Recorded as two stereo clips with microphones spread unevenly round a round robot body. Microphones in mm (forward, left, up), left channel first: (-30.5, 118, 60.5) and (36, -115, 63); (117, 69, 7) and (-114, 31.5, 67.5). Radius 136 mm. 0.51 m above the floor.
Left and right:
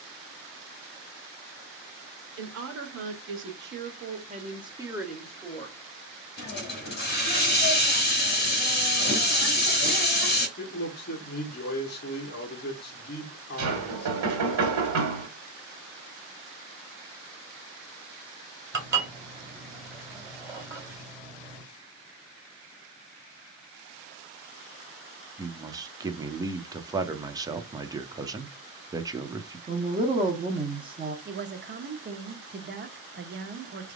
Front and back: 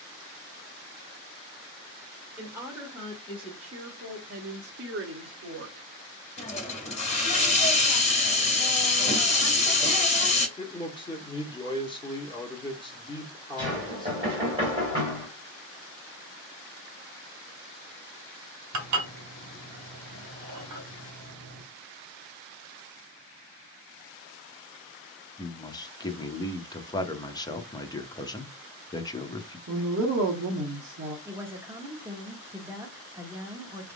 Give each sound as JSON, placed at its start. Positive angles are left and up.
{"t": 2.4, "sound": "a woman speaking", "azimuth_deg": -80, "distance_m": 1.7}
{"t": 6.4, "sound": "a hiss", "azimuth_deg": 60, "distance_m": 1.8}
{"t": 10.6, "sound": "a man speaking", "azimuth_deg": 65, "distance_m": 1.1}
{"t": 13.6, "sound": "knocking", "azimuth_deg": -95, "distance_m": 1.7}
{"t": 18.7, "sound": "dishes clattering", "azimuth_deg": -150, "distance_m": 1.5}
{"t": 25.4, "sound": "a man speaking", "azimuth_deg": -10, "distance_m": 0.7}
{"t": 29.7, "sound": "a woman speaking", "azimuth_deg": -135, "distance_m": 0.9}
{"t": 31.2, "sound": "a woman speaking", "azimuth_deg": -75, "distance_m": 1.0}